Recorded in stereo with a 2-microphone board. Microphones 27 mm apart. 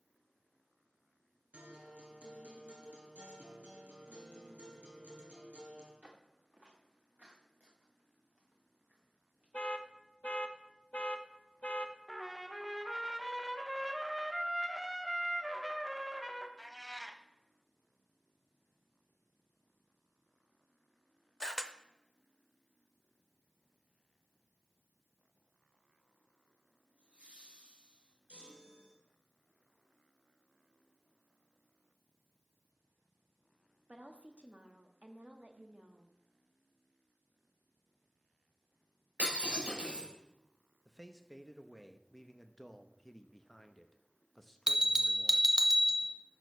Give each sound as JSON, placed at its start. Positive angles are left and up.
{"t": 1.5, "sound": "a guitar", "side_deg": -80, "distance_m": 3.5}
{"t": 6.0, "sound": "footsteps", "side_deg": -55, "distance_m": 3.0}
{"t": 9.5, "sound": "an alarm", "side_deg": 50, "distance_m": 0.8}
{"t": 12.1, "sound": "a trumpet", "side_deg": 0, "distance_m": 1.0}
{"t": 16.6, "sound": "a cat meowing", "side_deg": 25, "distance_m": 0.8}
{"t": 21.4, "sound": "a camera shutter", "side_deg": 20, "distance_m": 0.6}
{"t": 27.0, "sound": "laughter", "side_deg": -55, "distance_m": 6.5}
{"t": 28.3, "sound": "a chime", "side_deg": -45, "distance_m": 4.5}
{"t": 33.9, "sound": "a woman speaking", "side_deg": -60, "distance_m": 1.2}
{"t": 39.2, "sound": "breaking glass", "side_deg": -60, "distance_m": 6.0}
{"t": 40.9, "sound": "a man speaking", "side_deg": 5, "distance_m": 0.7}
{"t": 44.7, "sound": "a bell", "side_deg": -20, "distance_m": 0.8}